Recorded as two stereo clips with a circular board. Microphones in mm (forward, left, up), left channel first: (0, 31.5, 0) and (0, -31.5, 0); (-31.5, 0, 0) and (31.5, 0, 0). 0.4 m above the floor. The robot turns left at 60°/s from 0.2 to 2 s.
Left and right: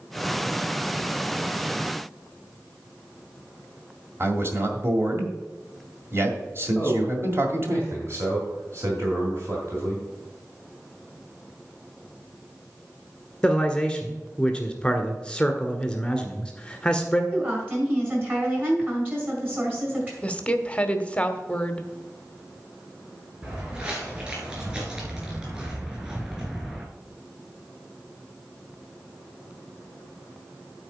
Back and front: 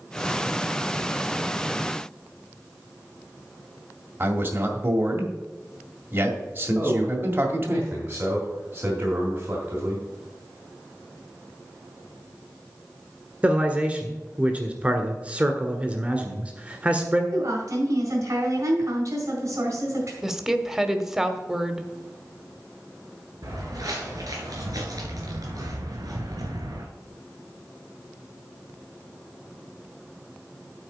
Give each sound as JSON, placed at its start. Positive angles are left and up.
{"t": 4.2, "sound": "a man speaking", "azimuth_deg": -50, "distance_m": 1.8}
{"t": 6.8, "sound": "a man speaking", "azimuth_deg": -55, "distance_m": 2.5}
{"t": 13.4, "sound": "a man speaking", "azimuth_deg": 35, "distance_m": 1.5}
{"t": 17.3, "sound": "a woman speaking", "azimuth_deg": -35, "distance_m": 4.0}
{"t": 20.2, "sound": "a woman speaking", "azimuth_deg": 75, "distance_m": 0.9}
{"t": 23.4, "sound": "footsteps", "azimuth_deg": -20, "distance_m": 5.0}